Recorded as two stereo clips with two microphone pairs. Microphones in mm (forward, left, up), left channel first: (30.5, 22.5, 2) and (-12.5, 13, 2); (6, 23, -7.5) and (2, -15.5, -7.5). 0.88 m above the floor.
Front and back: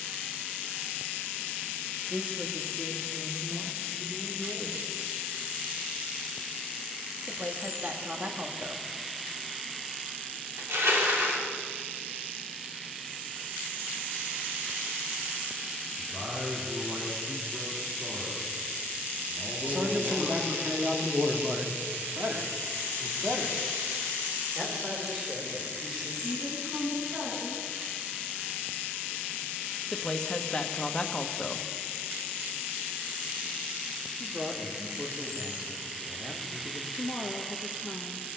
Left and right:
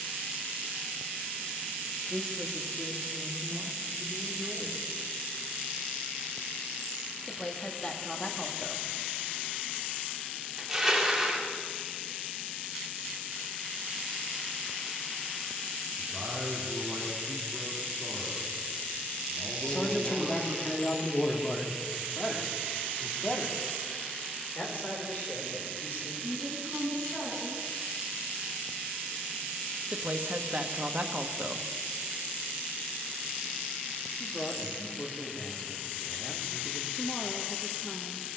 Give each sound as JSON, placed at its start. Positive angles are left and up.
{"t": 2.1, "sound": "a woman speaking", "azimuth_deg": 150, "distance_m": 1.3}
{"t": 7.3, "sound": "a woman speaking", "azimuth_deg": 150, "distance_m": 1.5}
{"t": 10.6, "sound": "crushing", "azimuth_deg": -175, "distance_m": 2.0}
{"t": 16.0, "sound": "a man speaking", "azimuth_deg": 180, "distance_m": 2.5}
{"t": 19.6, "sound": "a man speaking", "azimuth_deg": 150, "distance_m": 1.8}
{"t": 24.6, "sound": "a man speaking", "azimuth_deg": 120, "distance_m": 3.0}
{"t": 26.2, "sound": "a woman speaking", "azimuth_deg": 160, "distance_m": 6.5}
{"t": 29.9, "sound": "a woman speaking", "azimuth_deg": -60, "distance_m": 1.0}
{"t": 34.2, "sound": "a man speaking", "azimuth_deg": 130, "distance_m": 1.8}
{"t": 36.9, "sound": "a woman speaking", "azimuth_deg": 45, "distance_m": 1.1}